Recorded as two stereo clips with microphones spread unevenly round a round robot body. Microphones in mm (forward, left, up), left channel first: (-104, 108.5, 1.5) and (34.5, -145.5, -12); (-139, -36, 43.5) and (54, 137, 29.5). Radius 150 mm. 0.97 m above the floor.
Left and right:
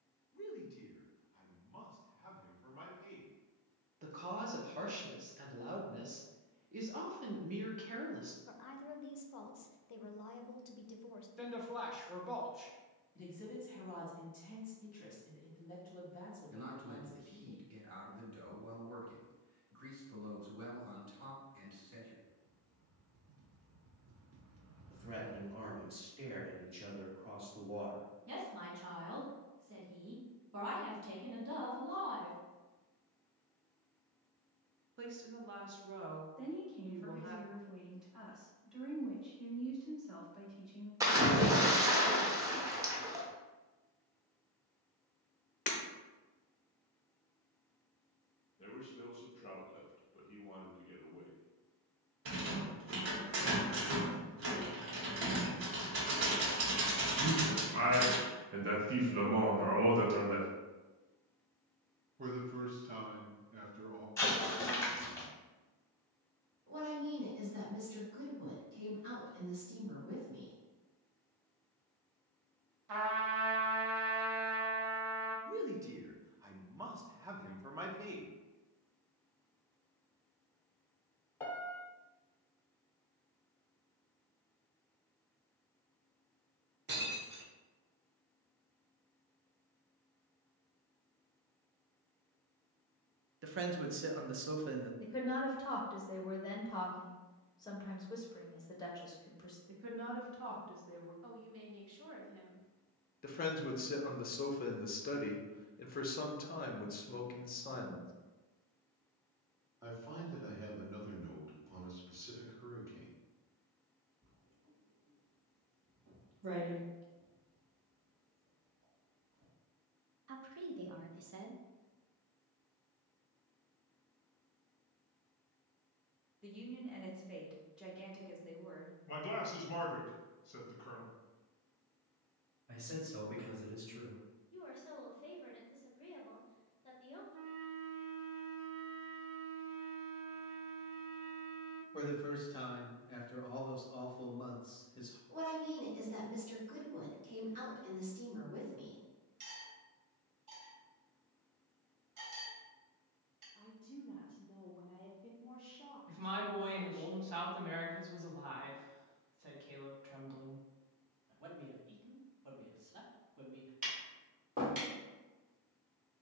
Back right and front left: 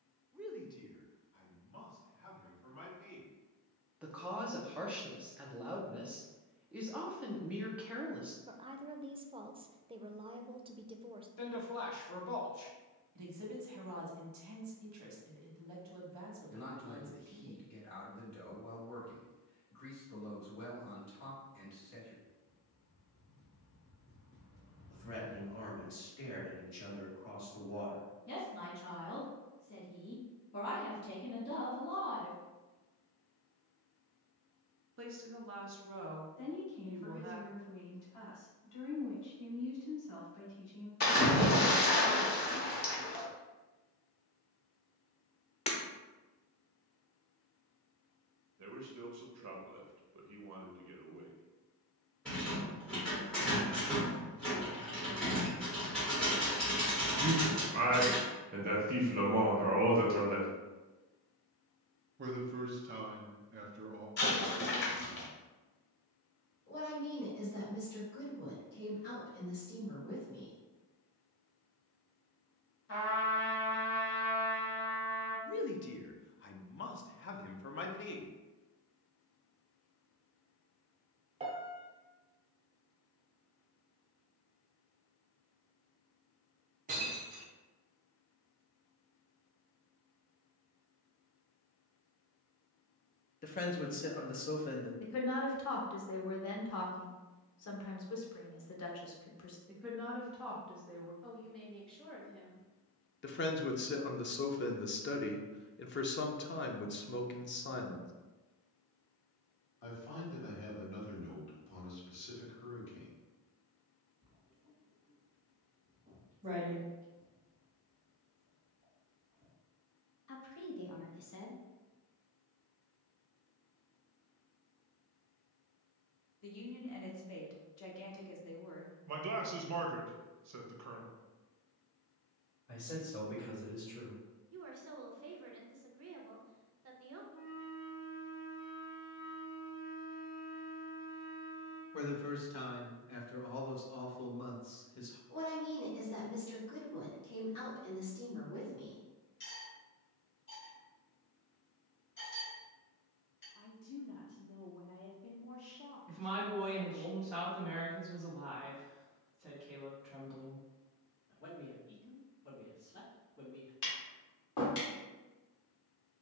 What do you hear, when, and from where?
0.3 s a man speaking: 105° left, 0.7 m; by 3.3 s 165° right, 2.5 m
4.0 s a woman speaking: 35° right, 0.7 m
8.5 s a woman speaking: 110° left, 0.5 m
11.4 s a man speaking: 150° right, 1.1 m
13.2 s a woman speaking: 50° left, 1.1 m
16.5 s a man speaking: 105° right, 1.6 m
22.2 s a rattle: 90° right, 0.5 m
24.9 s a man speaking: 130° right, 1.6 m
28.3 s a woman speaking: 85° right, 1.1 m
35.0 s a woman speaking: 5° right, 0.6 m
36.4 s a woman speaking: 150° right, 1.3 m
41.0 s a splash: 135° right, 0.7 m
45.7 s breaking glass: 170° left, 0.7 m
48.6 s a man speaking: 50° left, 1.0 m
52.2 s a rattle: 55° right, 1.1 m
57.2 s a man speaking: 10° right, 0.7 m
62.2 s a man speaking: straight ahead, 0.5 m
64.2 s an explosion: 165° right, 1.0 m
66.7 s a woman speaking: 110° right, 1.8 m
72.9 s a trumpet: 85° right, 0.9 m
75.5 s a man speaking: 130° right, 0.5 m
81.4 s a piano: 60° left, 0.6 m
86.9 s breaking glass: 15° right, 0.7 m
93.4 s a man speaking: 85° right, 0.6 m
95.0 s a woman speaking: 165° right, 1.0 m
99.7 s a woman speaking: 40° right, 0.9 m
101.2 s a woman speaking: 50° right, 0.9 m
103.2 s a man speaking: 175° left, 0.6 m
109.8 s a man speaking: 140° right, 1.8 m
114.2 s writing: 25° right, 1.1 m
120.3 s a woman speaking: 105° right, 0.7 m
126.4 s a woman speaking: 145° right, 1.1 m
129.1 s a man speaking: 60° left, 0.8 m
132.7 s a man speaking: 120° right, 2.0 m
134.5 s a woman speaking: 45° left, 0.8 m
137.3 s a flute: 80° right, 0.5 m
141.9 s a man speaking: 165° right, 1.1 m
145.3 s a woman speaking: 125° right, 1.9 m
149.4 s cutlery clinking: 80° right, 1.3 m
153.6 s a woman speaking: 165° right, 0.6 m
156.1 s a woman speaking: 45° right, 1.4 m
161.3 s a man speaking: 80° right, 1.4 m
163.8 s tapping: 125° right, 2.0 m